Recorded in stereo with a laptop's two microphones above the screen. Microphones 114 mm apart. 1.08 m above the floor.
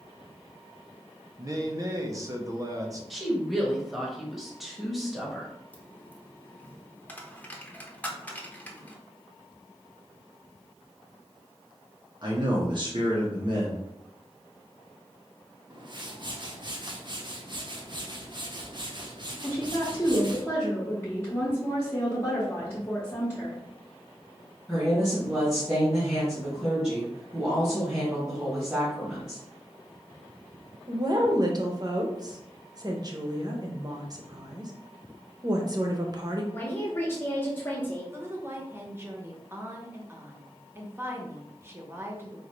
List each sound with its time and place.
1.4 s a man speaking: 30° right (ahead or behind), 0.9 m
3.1 s a woman speaking: centre (ahead or behind), 1.8 m
5.7 s a dropped coin: 15° left (ahead or behind), 0.9 m
12.2 s a man speaking: 45° right (ahead or behind), 1.3 m
15.7 s a whoosh: 45° right (ahead or behind), 0.8 m
19.4 s a woman speaking: 20° left (ahead or behind), 0.9 m
24.7 s a woman speaking: 15° right (ahead or behind), 2.5 m
30.9 s a woman speaking: 35° right (ahead or behind), 0.7 m
36.5 s a man speaking: 20° left (ahead or behind), 1.2 m
38.1 s a woman speaking: 20° right (ahead or behind), 0.8 m